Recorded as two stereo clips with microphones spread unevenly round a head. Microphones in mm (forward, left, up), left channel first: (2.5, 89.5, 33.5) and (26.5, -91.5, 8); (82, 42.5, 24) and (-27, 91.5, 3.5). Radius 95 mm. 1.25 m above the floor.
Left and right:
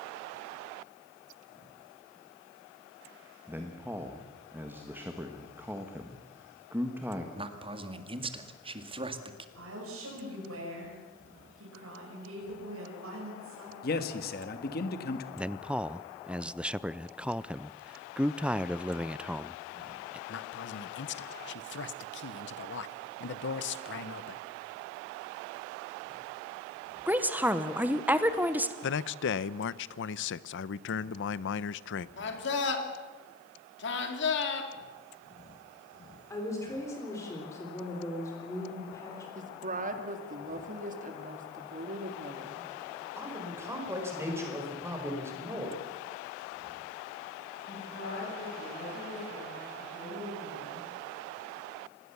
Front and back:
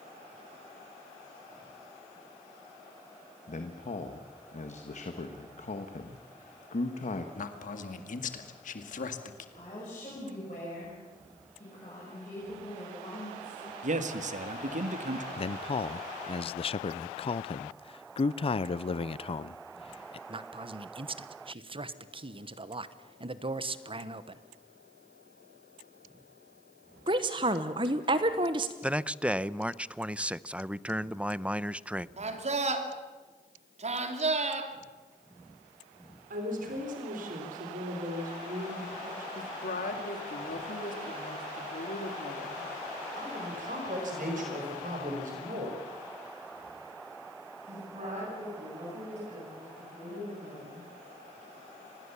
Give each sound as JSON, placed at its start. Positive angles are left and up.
{"t": 3.5, "sound": "a man speaking", "azimuth_deg": -5, "distance_m": 1.5}
{"t": 7.3, "sound": "a man speaking", "azimuth_deg": -20, "distance_m": 2.0}
{"t": 9.6, "sound": "a woman speaking", "azimuth_deg": -80, "distance_m": 6.0}
{"t": 13.8, "sound": "a man speaking", "azimuth_deg": 140, "distance_m": 1.6}
{"t": 15.4, "sound": "a man speaking", "azimuth_deg": -10, "distance_m": 0.5}
{"t": 20.3, "sound": "a man speaking", "azimuth_deg": 125, "distance_m": 1.2}
{"t": 27.1, "sound": "a woman speaking", "azimuth_deg": -160, "distance_m": 1.0}
{"t": 28.8, "sound": "a man speaking", "azimuth_deg": 75, "distance_m": 0.7}
{"t": 32.2, "sound": "a man speaking", "azimuth_deg": 130, "distance_m": 2.5}
{"t": 36.3, "sound": "a woman speaking", "azimuth_deg": 175, "distance_m": 3.5}
{"t": 39.4, "sound": "a woman speaking", "azimuth_deg": -35, "distance_m": 2.5}
{"t": 43.2, "sound": "a man speaking", "azimuth_deg": -160, "distance_m": 4.5}
{"t": 47.7, "sound": "a woman speaking", "azimuth_deg": 135, "distance_m": 9.5}